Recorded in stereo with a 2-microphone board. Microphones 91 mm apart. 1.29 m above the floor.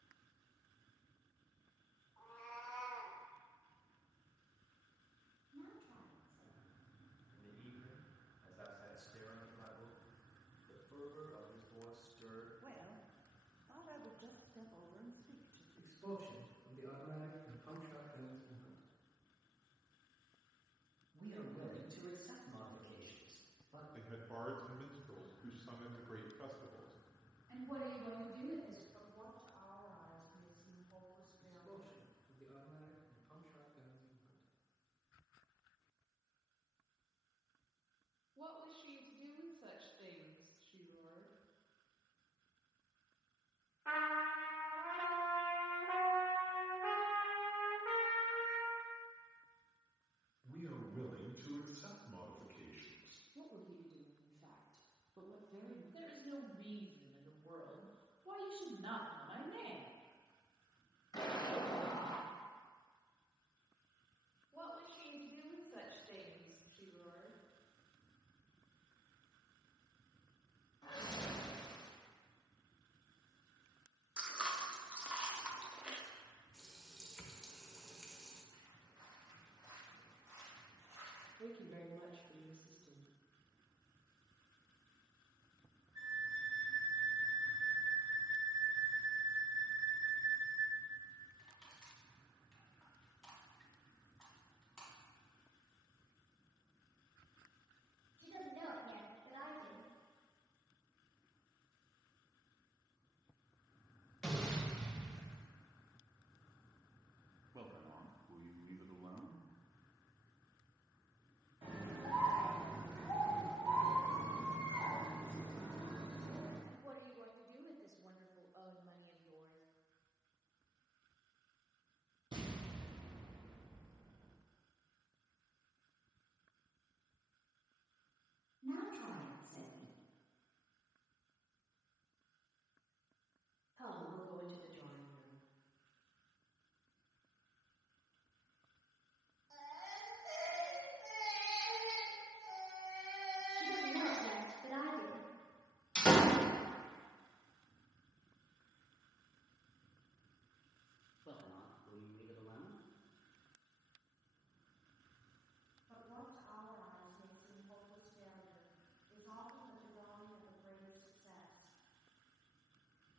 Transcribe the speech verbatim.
In the evening, as I sat staring at my book, the fervor of his voice stirred. Well, thought I would just step over and speak to you. Expulsion of the automatic and pump shotguns in Hunt. We are willing to accept modifications, but... They had bards and minstrels who sung at the great festivals. And what are you going to do with this? But what to our eyes makes them hopeless expulsion of the automatic and pump shotguns in Hunt. What was she to do with such things? She roared. We are willing to accept modifications. What will you do, in fact? But what very... There is no reason in the world why you should not know my name. What was she to do with such things? She roared. Thank you very much for your assistance. She doesn't know it yet, but I do. Well then, on. Will you leave it alone? Wonderful owed money of yours. Now try it, said he. Come, we'll go into the drawing room. She doesn't know it yet, but I do. Well, Mark, will you leave it alone? But what to our eyes makes him hopeless failure is often the drawing of a greater success.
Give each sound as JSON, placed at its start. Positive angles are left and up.
{"t": 2.2, "sound": "a cat meowing", "side_deg": 25, "distance_m": 1.0}
{"t": 5.5, "sound": "a woman speaking", "side_deg": -75, "distance_m": 1.3}
{"t": 7.3, "sound": "a man speaking", "side_deg": 0, "distance_m": 1.4}
{"t": 12.6, "sound": "a woman speaking", "side_deg": -25, "distance_m": 0.5}
{"t": 15.8, "sound": "a man speaking", "side_deg": -25, "distance_m": 1.4}
{"t": 21.1, "sound": "a man speaking", "side_deg": -55, "distance_m": 1.4}
{"t": 23.9, "sound": "a man speaking", "side_deg": -10, "distance_m": 0.7}
{"t": 27.5, "sound": "a woman speaking", "side_deg": -40, "distance_m": 1.9}
{"t": 28.9, "sound": "a woman speaking", "side_deg": -55, "distance_m": 2.0}
{"t": 31.4, "sound": "a man speaking", "side_deg": 5, "distance_m": 1.5}
{"t": 38.4, "sound": "a woman speaking", "side_deg": -65, "distance_m": 0.7}
{"t": 43.9, "sound": "a trumpet", "side_deg": -20, "distance_m": 1.5}
{"t": 50.4, "sound": "a man speaking", "side_deg": -20, "distance_m": 1.5}
{"t": 53.4, "sound": "a woman speaking", "side_deg": -45, "distance_m": 0.5}
{"t": 55.9, "sound": "a woman speaking", "side_deg": -75, "distance_m": 0.9}
{"t": 61.1, "sound": "an explosion", "side_deg": 45, "distance_m": 0.7}
{"t": 64.5, "sound": "a woman speaking", "side_deg": -15, "distance_m": 1.5}
{"t": 70.8, "sound": "a whoosh", "side_deg": 50, "distance_m": 0.5}
{"t": 74.2, "sound": "chewing", "side_deg": -10, "distance_m": 0.5}
{"t": 76.5, "sound": "a running tap", "side_deg": 0, "distance_m": 0.6}
{"t": 78.5, "sound": "footsteps", "side_deg": -50, "distance_m": 2.0}
{"t": 81.4, "sound": "a woman speaking", "side_deg": -70, "distance_m": 1.0}
{"t": 86.0, "sound": "a flute", "side_deg": -40, "distance_m": 1.0}
{"t": 91.4, "sound": "crushing", "side_deg": 5, "distance_m": 1.4}
{"t": 98.2, "sound": "a woman speaking", "side_deg": -80, "distance_m": 2.0}
{"t": 104.2, "sound": "an explosion", "side_deg": 5, "distance_m": 1.2}
{"t": 107.5, "sound": "a man speaking", "side_deg": -45, "distance_m": 0.5}
{"t": 111.6, "sound": "a scream", "side_deg": -85, "distance_m": 1.3}
{"t": 116.7, "sound": "a woman speaking", "side_deg": -35, "distance_m": 0.6}
{"t": 122.3, "sound": "an explosion", "side_deg": -60, "distance_m": 0.6}
{"t": 128.6, "sound": "a woman speaking", "side_deg": -75, "distance_m": 1.6}
{"t": 133.8, "sound": "a woman speaking", "side_deg": -65, "distance_m": 1.7}
{"t": 139.5, "sound": "a baby crying", "side_deg": -40, "distance_m": 1.7}
{"t": 143.6, "sound": "a woman speaking", "side_deg": -60, "distance_m": 1.4}
{"t": 145.9, "sound": "a door slam", "side_deg": 10, "distance_m": 0.6}
{"t": 151.2, "sound": "a man speaking", "side_deg": 45, "distance_m": 0.5}
{"t": 155.9, "sound": "a woman speaking", "side_deg": -35, "distance_m": 1.4}